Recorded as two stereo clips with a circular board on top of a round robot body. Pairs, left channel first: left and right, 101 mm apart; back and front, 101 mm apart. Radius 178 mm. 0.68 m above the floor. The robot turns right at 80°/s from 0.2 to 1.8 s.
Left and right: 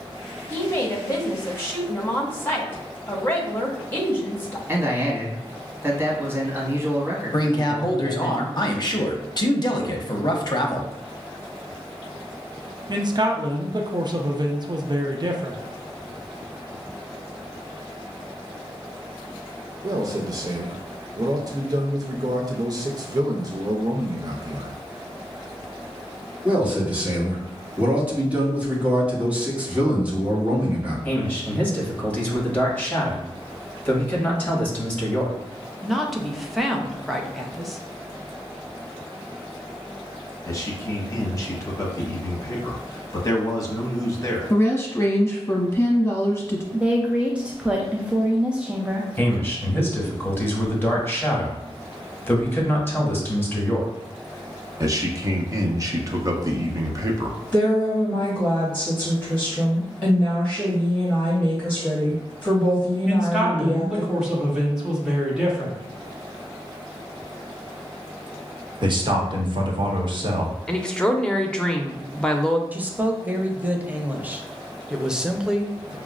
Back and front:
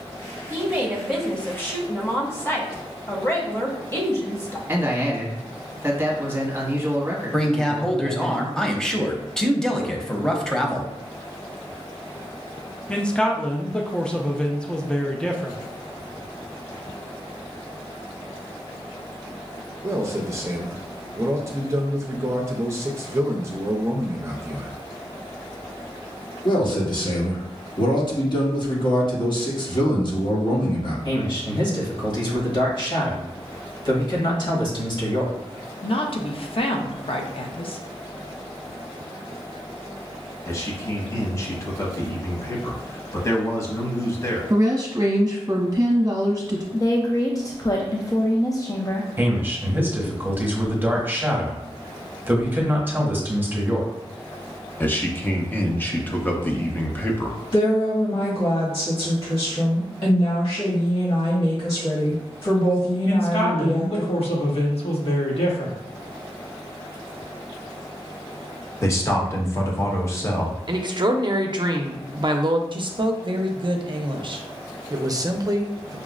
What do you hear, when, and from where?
0.5 s a woman speaking: 35° left, 1.3 m; by 4.6 s 140° left, 1.3 m
4.7 s a man speaking: 45° right, 1.2 m
7.3 s a man speaking: 100° left, 0.9 m
12.9 s a man speaking: 100° right, 0.7 m
19.8 s a man speaking: 55° right, 0.7 m
26.4 s a man speaking: 160° right, 1.5 m
31.1 s a man speaking: 160° left, 1.6 m
35.8 s a woman speaking: straight behind, 0.8 m
40.5 s a man speaking: 130° left, 1.1 m
44.5 s a woman speaking: 40° left, 1.1 m
46.7 s a woman speaking: 160° right, 0.7 m
49.2 s a man speaking: 45° left, 1.2 m
54.8 s a man speaking: 120° right, 0.9 m
57.5 s a woman speaking: 160° left, 1.6 m
63.0 s a man speaking: 175° right, 1.3 m
68.8 s a man speaking: 120° right, 1.0 m
70.7 s a woman speaking: 10° left, 0.6 m
72.7 s a woman speaking: 20° right, 0.7 m
74.9 s a man speaking: 10° right, 0.7 m